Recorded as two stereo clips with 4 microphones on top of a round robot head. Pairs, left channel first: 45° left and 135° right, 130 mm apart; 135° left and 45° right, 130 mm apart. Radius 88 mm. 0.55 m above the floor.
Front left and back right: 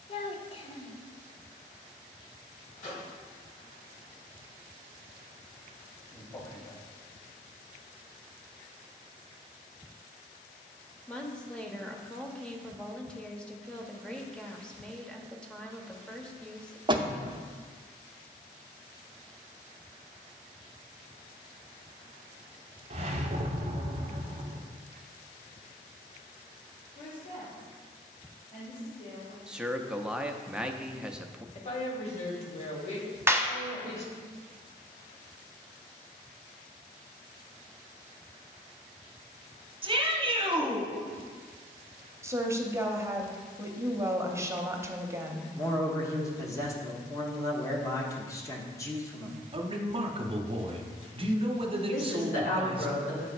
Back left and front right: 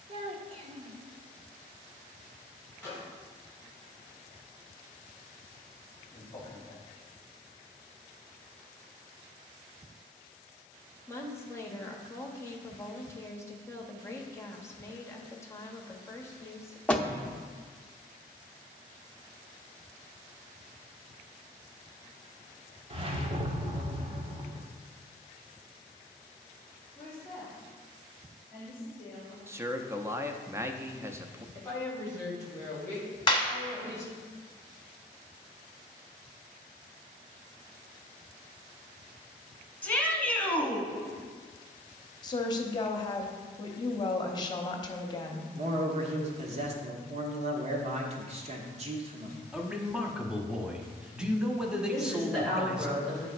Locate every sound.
0.1 s a child speaking: straight ahead, 0.9 m
2.8 s a microwave: 65° left, 2.5 m
6.1 s a man speaking: 90° left, 1.4 m
11.1 s a woman speaking: 115° left, 1.0 m
16.9 s a door slam: 150° right, 0.7 m
22.9 s a whoosh: 90° right, 0.7 m
26.9 s a woman speaking: 35° left, 1.9 m
29.5 s a man speaking: 65° right, 0.6 m
31.6 s a woman speaking: 70° left, 1.8 m
33.3 s a clap: 160° left, 1.0 m
39.8 s a shout: 150° right, 1.3 m
42.2 s a woman speaking: 165° left, 0.9 m
45.5 s a man speaking: 20° right, 1.2 m
49.5 s a man speaking: 125° right, 1.0 m
51.9 s a woman speaking: 45° left, 2.5 m